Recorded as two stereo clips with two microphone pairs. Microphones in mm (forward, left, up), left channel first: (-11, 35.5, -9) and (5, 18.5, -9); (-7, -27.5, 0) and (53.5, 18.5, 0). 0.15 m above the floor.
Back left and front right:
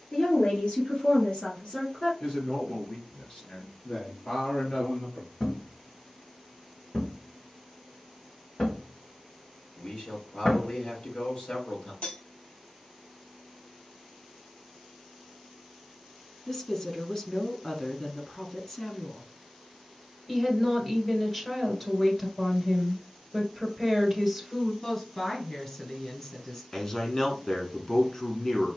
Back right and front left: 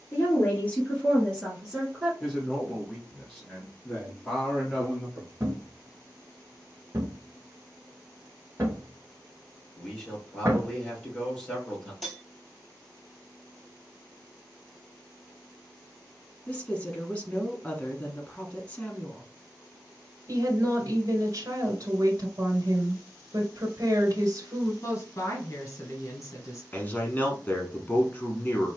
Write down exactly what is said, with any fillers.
The young ladies who perform this office are clever. It is a noble weakness, and they far enough. We shall probably have to go several times. This visitor was no other than the prophet Samuel. He had not even a child to wait upon him, but prepared his food close by here, said the inn, said his. As I knelt there, the boat drew nearer.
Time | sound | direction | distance
0.1 | a woman speaking | 160° left | 2 m
2.2 | a man speaking | 140° left | 2.5 m
3.8 | a man speaking | 150° left | 2.5 m
5.4 | a thud | 95° left | 1.2 m
9.8 | a man speaking | 145° left | 3 m
12.0 | cutlery clinking | 130° left | 1.9 m
16.5 | a woman speaking | 170° left | 1.1 m
20.3 | a woman speaking | 60° left | 2 m
24.8 | a woman speaking | 165° right | 1.8 m
26.7 | a man speaking | straight behind | 1.2 m